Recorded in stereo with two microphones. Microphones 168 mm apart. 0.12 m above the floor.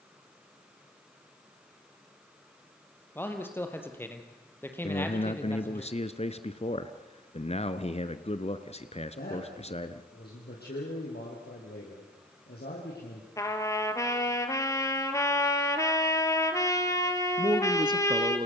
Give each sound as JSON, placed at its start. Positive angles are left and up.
{"t": 3.1, "sound": "a man speaking", "side_deg": 10, "distance_m": 3.0}
{"t": 4.8, "sound": "a man speaking", "side_deg": 40, "distance_m": 1.4}
{"t": 9.2, "sound": "a man speaking", "side_deg": 70, "distance_m": 6.0}
{"t": 13.4, "sound": "a trumpet", "side_deg": 20, "distance_m": 2.5}
{"t": 17.4, "sound": "a man speaking", "side_deg": -25, "distance_m": 1.5}